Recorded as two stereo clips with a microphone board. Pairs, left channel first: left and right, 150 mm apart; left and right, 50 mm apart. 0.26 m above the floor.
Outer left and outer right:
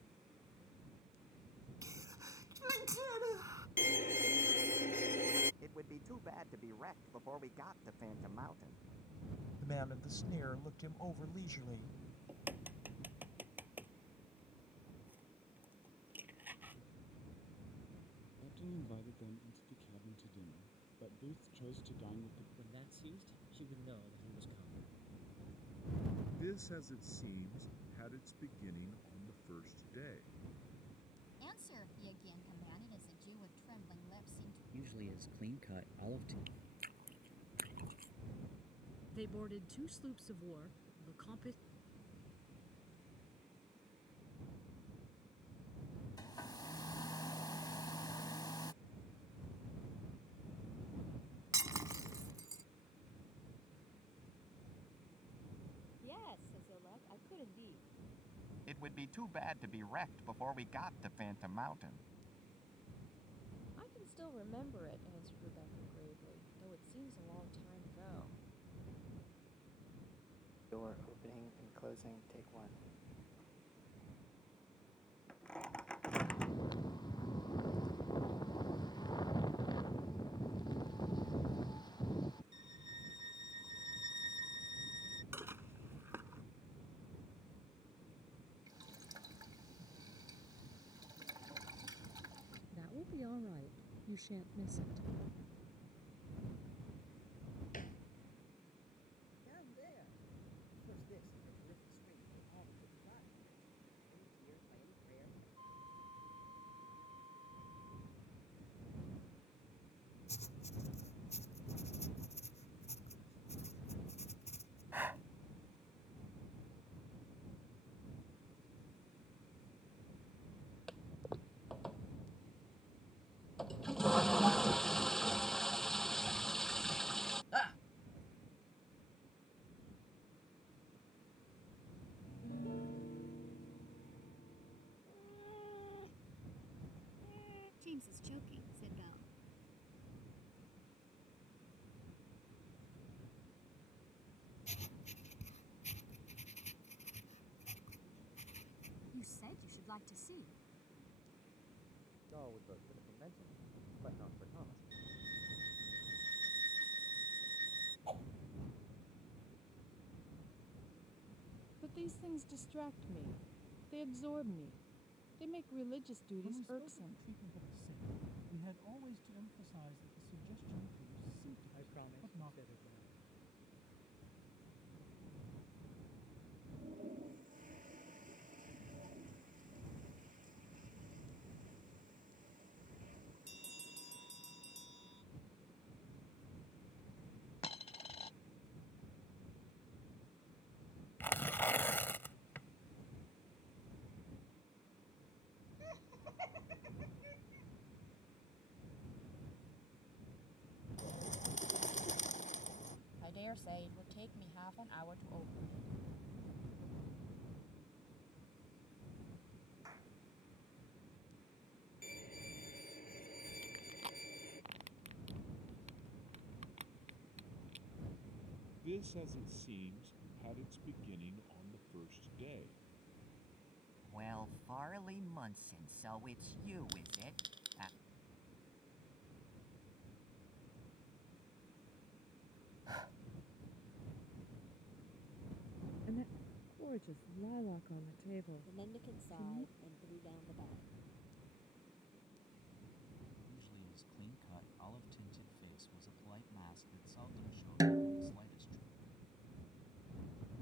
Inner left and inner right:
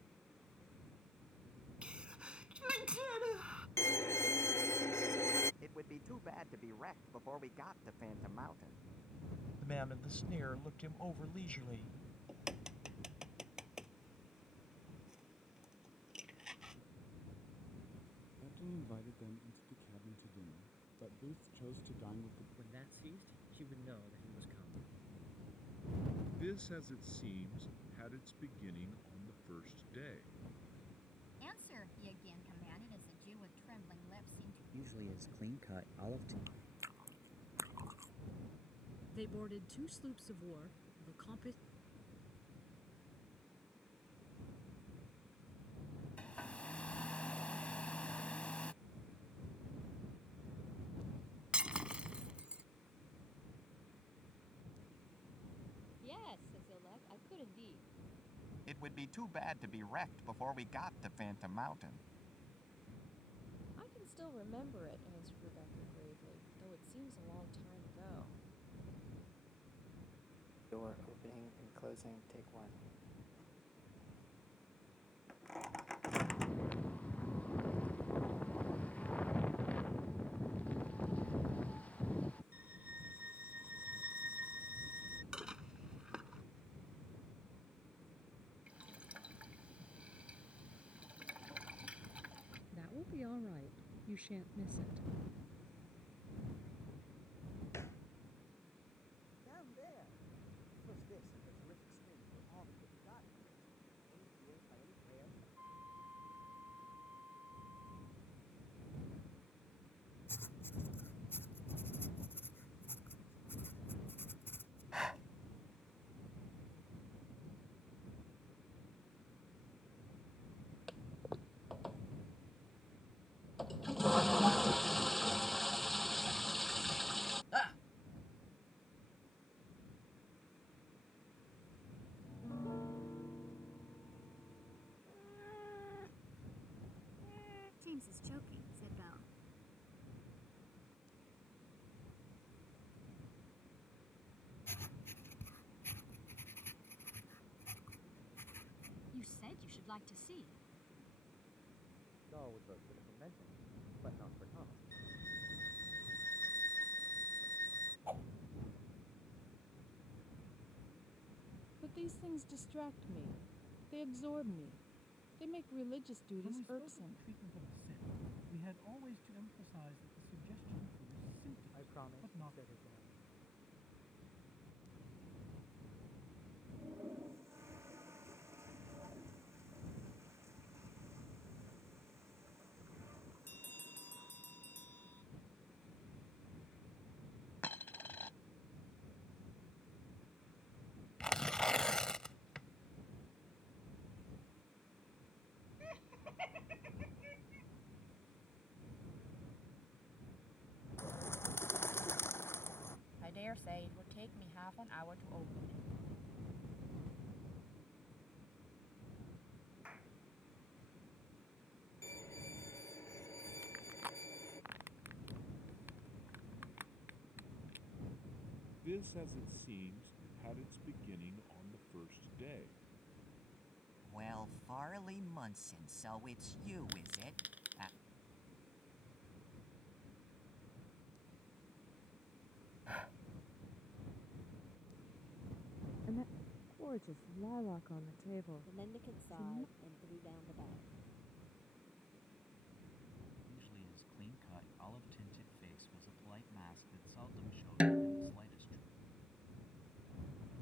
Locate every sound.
1.8 s a sneeze: 20° right (ahead or behind)
3.8 s a violin: 65° left (ahead or behind)
5.6 s a man speaking: 20° right (ahead or behind)
9.6 s a man speaking: 25° left (ahead or behind)
12.3 s a crack: 10° right (ahead or behind)
18.4 s a man speaking: 45° left (ahead or behind)
22.6 s a man speaking: 40° right (ahead or behind)
26.4 s a man speaking: 20° left (ahead or behind)
31.4 s a woman speaking: 30° left (ahead or behind)
34.7 s a man speaking: 75° right (ahead or behind)
36.5 s chewing: 80° right
39.1 s a woman speaking: 5° right (ahead or behind)
46.2 s a hair dryer: 25° left (ahead or behind)
51.5 s breaking glass: 20° right (ahead or behind)
56.0 s a woman speaking: 15° left (ahead or behind)
58.7 s a man speaking: 10° right (ahead or behind)
63.8 s a woman speaking: 5° left (ahead or behind)
70.7 s a microwave: 5° left (ahead or behind)
76.1 s snoring: 30° left (ahead or behind)
82.5 s a violin: 30° right (ahead or behind)
85.3 s dishes clattering: 15° right (ahead or behind)
88.7 s boiling: 25° right (ahead or behind)
92.7 s a woman speaking: 25° right (ahead or behind)
97.7 s a thud: 65° left (ahead or behind)
99.5 s a man speaking: 80° left
105.6 s a flute: 35° right (ahead or behind)
110.3 s writing: 45° left (ahead or behind)
114.9 s breathing: 15° right (ahead or behind)
120.9 s a toilet flushing: centre (ahead or behind)
127.5 s a shout: 5° left (ahead or behind)
132.2 s a piano: 80° left
134.9 s a cat meowing: 40° left (ahead or behind)
137.8 s a woman speaking: 55° right (ahead or behind)
144.7 s writing: 50° left (ahead or behind)
149.1 s a woman speaking: 20° left (ahead or behind)
152.3 s a man speaking: 25° right (ahead or behind)
154.9 s a violin: 60° left (ahead or behind)
158.1 s a whoosh: 40° right (ahead or behind)
161.8 s a woman speaking: centre (ahead or behind)
166.4 s a man speaking: 35° right (ahead or behind)
171.7 s a man speaking: 80° left
176.6 s a toilet flushing: 65° right (ahead or behind)
183.5 s a bell: 45° left (ahead or behind)
187.6 s a dropped coin: 45° left (ahead or behind)
191.2 s tearing paper: 15° left (ahead or behind)
195.8 s laughter: 25° right (ahead or behind)
201.0 s a bird: 55° left (ahead or behind)
203.2 s a woman speaking: 35° left (ahead or behind)
209.8 s a clap: 25° right (ahead or behind)
212.0 s a violin: 75° left (ahead or behind)
213.6 s crushing: 45° right (ahead or behind)
218.8 s a man speaking: 45° right (ahead or behind)
224.0 s a man speaking: 10° right (ahead or behind)
226.9 s a pop: 35° right (ahead or behind)
232.9 s breathing: 30° right (ahead or behind)
236.1 s a woman speaking: 80° left
238.7 s a woman speaking: 35° left (ahead or behind)
243.5 s a man speaking: 30° left (ahead or behind)
247.8 s a snare drum: 25° right (ahead or behind)